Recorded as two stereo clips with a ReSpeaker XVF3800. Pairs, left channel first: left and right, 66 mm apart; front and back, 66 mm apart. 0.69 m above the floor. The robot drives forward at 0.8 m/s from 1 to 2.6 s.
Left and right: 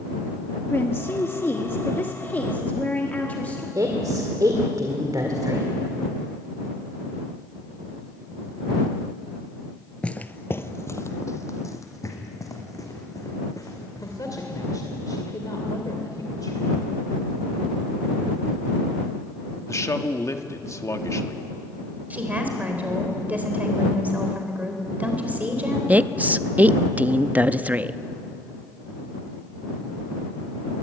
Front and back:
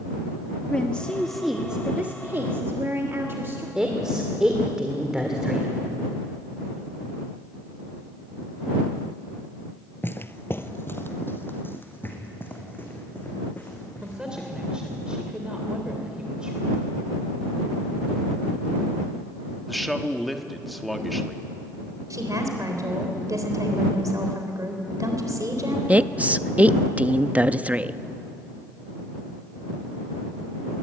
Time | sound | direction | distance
0.7 | a woman speaking | 65° left | 1.2 m
3.8 | a woman speaking | 100° right | 1.8 m
10.0 | footsteps | 25° left | 0.8 m
14.0 | a woman speaking | 105° left | 2.5 m
19.7 | a man speaking | 90° left | 1.3 m
22.1 | a woman speaking | 155° right | 3.5 m
25.9 | a woman speaking | 130° right | 0.5 m